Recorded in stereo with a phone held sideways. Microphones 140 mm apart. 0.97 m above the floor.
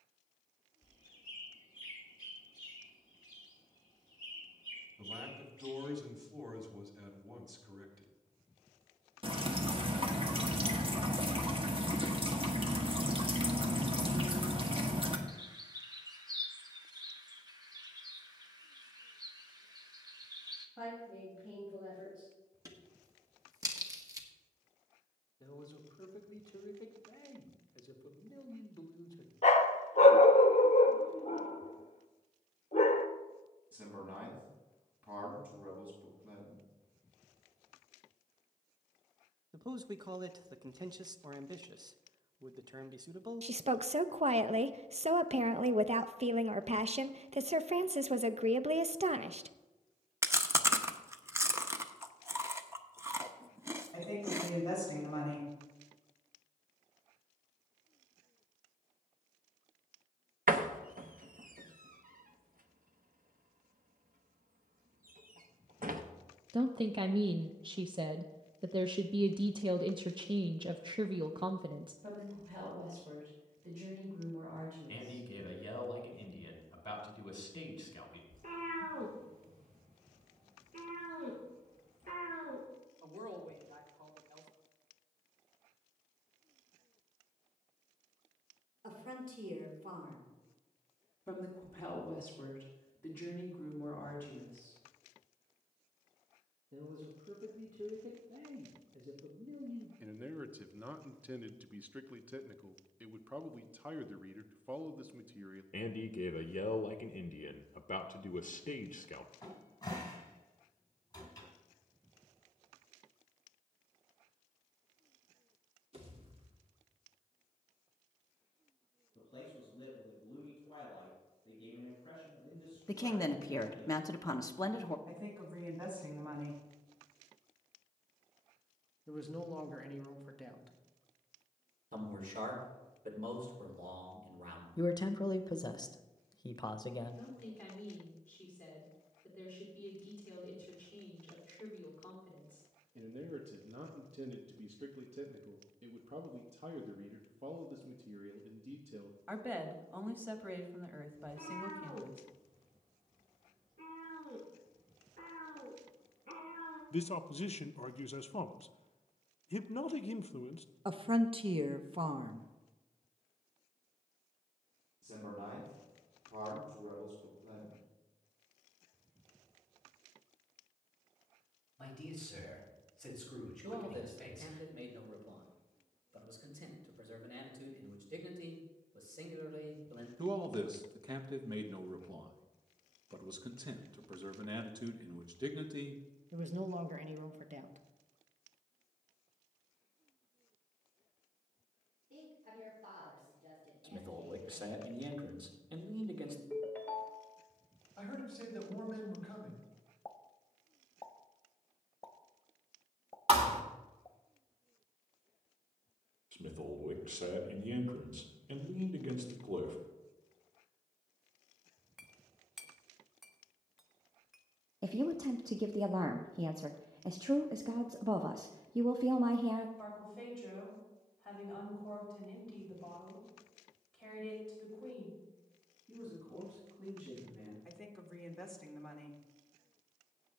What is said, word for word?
The lack of doors and floors was at once corrected. Pike made painful efforts. There was a perfectly terrific bang, as if a million balloons had... December ninth, pardon to rebels proclaimed. Suppose we call it the contentious or ambitious. Would the term be suitable? She spoke so quietly, so apparently without feeling or passion, that Sir Francis was agreeably astonished. I think we'll be investing the money. Don't think I mean, she said, that there should be a detailed interchange of trivial confidence. From the Capel westward, the journey grew more arduous. Andy gave a yell like an Indian, about to do a stage scalping. Ow! Ow! Ow! A whirlwind, I call it, Elf. A frontier farm. From the Capel westward, the journey grew more arduous. There was a perfectly terrific bang, as if a million... In a narrative not intended to be strictly technical, it would probably tire the reader to follow this material. Andy gave a yell like an Indian, about to do a stage scalp. The place was lit with a gloomy twilight. They gave an impression of industry. The king then appeared, mounted upon a splendid horse. I think of reinvesting the money. There was no longer any room for doubt. Some were sharp, but most were long and round. You were temporarily possessed. He paused again. I don't think I mean, she said, that there should be a detailed interchange of trivial confidence. In a narrative not intended to be strictly technical, it would probably tire the reader to follow this material in detail. Our bed, only separated from the earth by a single canvas. This opposition argues as follows. Hypnotic influence. A frontier farm. December ninth, pardon to rebels proclaimed. My dear sir, said Scrooge, quickening his face. Hamlet made no reply, but was content to preserve an attitude in which dignity was singularly blended. To all this, the captive made no reply, but was content to preserve an attitude in which dignity... There was no longer any room for doubt. Think of your father, suggested Smith Oldwick sat in the entrance and leaned against... I heard him say that more men were coming. Smith Oldwick sat in the entrance and leaned against the cliff. If you attempt to give the alarm, he answered, as true as God's above us, you will feel my hand. Barkilphedro, having uncorked and emptied the bottle, carried it to the queen. He was, of course, a clean-shaven man. I think of reinvesting the money.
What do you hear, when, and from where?
0.8 s a bird: 30° left (ahead or behind), 3 m
5.0 s a man speaking: 25° right (ahead or behind), 3 m
9.2 s dripping: 40° right (ahead or behind), 1.2 m
15.3 s a bird: 30° right (ahead or behind), 1.1 m
20.8 s a woman speaking: 10° right (ahead or behind), 5.5 m
22.6 s a crack: 25° right (ahead or behind), 1.3 m
25.4 s a man speaking: 30° left (ahead or behind), 1.7 m
29.4 s a dog barking: 50° left (ahead or behind), 0.8 m
33.7 s a man speaking: 10° right (ahead or behind), 5.5 m
39.5 s a man speaking: 30° right (ahead or behind), 0.6 m
43.4 s a woman speaking: 50° right (ahead or behind), 0.5 m
50.2 s chewing: 20° right (ahead or behind), 0.7 m
53.9 s a woman speaking: 25° left (ahead or behind), 6 m
60.5 s a door slam: 80° right, 0.9 m
66.5 s a woman speaking: 35° right (ahead or behind), 0.5 m
72.0 s a woman speaking: 65° right (ahead or behind), 4 m
74.9 s a man speaking: 30° left (ahead or behind), 3.5 m
78.3 s a cat meowing: 70° right (ahead or behind), 3.5 m
83.0 s a woman speaking: 65° right (ahead or behind), 2 m
88.8 s a woman speaking: 80° right, 3.5 m
91.3 s a woman speaking: 15° left (ahead or behind), 2 m
96.7 s a man speaking: 65° right (ahead or behind), 1.8 m
100.0 s a man speaking: 10° right (ahead or behind), 0.7 m
105.7 s a man speaking: 65° left (ahead or behind), 0.6 m
109.4 s a cupboard door: 30° left (ahead or behind), 2.5 m
115.9 s a pop: 45° right (ahead or behind), 2 m
119.2 s a man speaking: 30° left (ahead or behind), 6.5 m
122.9 s a woman speaking: 25° left (ahead or behind), 0.8 m
125.1 s a woman speaking: 35° right (ahead or behind), 5 m
129.1 s a man speaking: centre (ahead or behind), 1.4 m
131.9 s a man speaking: 80° right, 3 m
134.8 s a man speaking: 30° left (ahead or behind), 0.8 m
137.2 s a woman speaking: 10° left (ahead or behind), 3.5 m
142.9 s a man speaking: 50° right (ahead or behind), 1.0 m
149.3 s a woman speaking: 15° right (ahead or behind), 1.5 m
151.2 s a cat meowing: 85° right, 6 m
156.9 s a man speaking: 50° left (ahead or behind), 0.6 m
160.8 s a woman speaking: 40° right (ahead or behind), 0.8 m
165.0 s a man speaking: 55° right (ahead or behind), 3 m
171.8 s a man speaking: 5° left (ahead or behind), 6 m
173.6 s a man speaking: 75° right (ahead or behind), 3.5 m
180.2 s a man speaking: 30° right (ahead or behind), 1.2 m
186.3 s a man speaking: 60° right (ahead or behind), 0.9 m
192.1 s a woman speaking: 80° right, 3 m
193.8 s a man speaking: 35° right (ahead or behind), 2.0 m
196.5 s a ringtone: 10° left (ahead or behind), 1.1 m
198.0 s a man speaking: 5° left (ahead or behind), 5.5 m
200.1 s a pop: 25° left (ahead or behind), 0.8 m
203.3 s a thud: 45° right (ahead or behind), 1.5 m
206.3 s a man speaking: 65° right (ahead or behind), 1.9 m
212.0 s a clink: 5° right (ahead or behind), 1.0 m
214.8 s a woman speaking: 25° right (ahead or behind), 0.6 m
219.8 s a woman speaking: 5° left (ahead or behind), 4 m
225.9 s a man speaking: 15° right (ahead or behind), 6 m
227.7 s a woman speaking: centre (ahead or behind), 2 m